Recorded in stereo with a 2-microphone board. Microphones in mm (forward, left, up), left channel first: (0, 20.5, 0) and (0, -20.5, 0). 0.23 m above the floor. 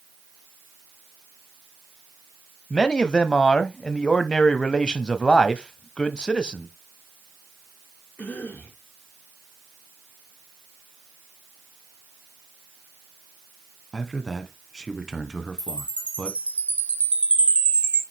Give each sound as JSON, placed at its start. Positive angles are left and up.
{"t": 2.7, "sound": "a man speaking", "side_deg": 20, "distance_m": 0.9}
{"t": 8.2, "sound": "a cough", "side_deg": 45, "distance_m": 5.0}
{"t": 13.9, "sound": "a man speaking", "side_deg": 5, "distance_m": 1.7}
{"t": 15.6, "sound": "a chime", "side_deg": -30, "distance_m": 2.5}